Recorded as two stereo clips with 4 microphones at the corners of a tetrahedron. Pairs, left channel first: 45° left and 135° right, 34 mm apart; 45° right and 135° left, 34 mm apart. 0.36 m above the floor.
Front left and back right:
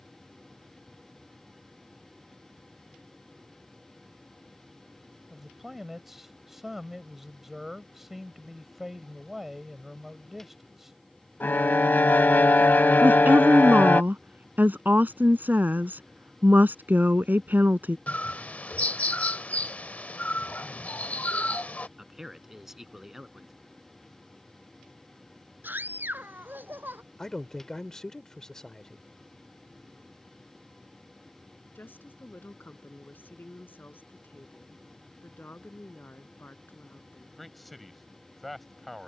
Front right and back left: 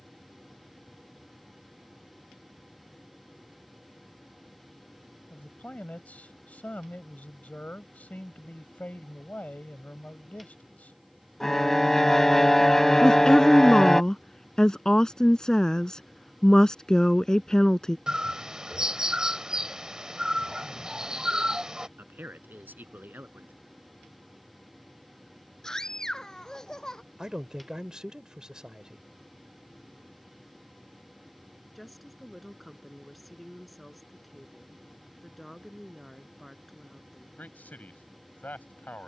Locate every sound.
5.3 s a man speaking: 55° right
11.4 s a violin: 30° left
13.0 s a woman speaking: 115° right
18.1 s a bird: 70° left
22.0 s a man speaking: 145° left
25.6 s a scream: 120° right
27.2 s a man speaking: 100° left
31.8 s a woman speaking: 45° left
37.4 s a man speaking: 45° right